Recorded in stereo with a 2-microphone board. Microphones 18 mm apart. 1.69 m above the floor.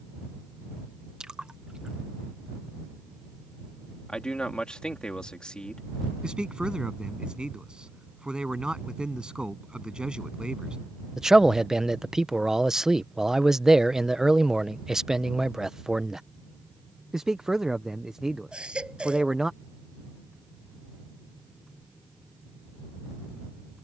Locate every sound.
1.2 s a splash: 50° right (ahead or behind)
4.1 s a man speaking: 60° left (ahead or behind)
6.2 s a man speaking: 55° right (ahead or behind)
11.2 s a man speaking: 25° right (ahead or behind)
17.1 s a man speaking: 30° right (ahead or behind)
18.5 s a baby crying: 75° right (ahead or behind)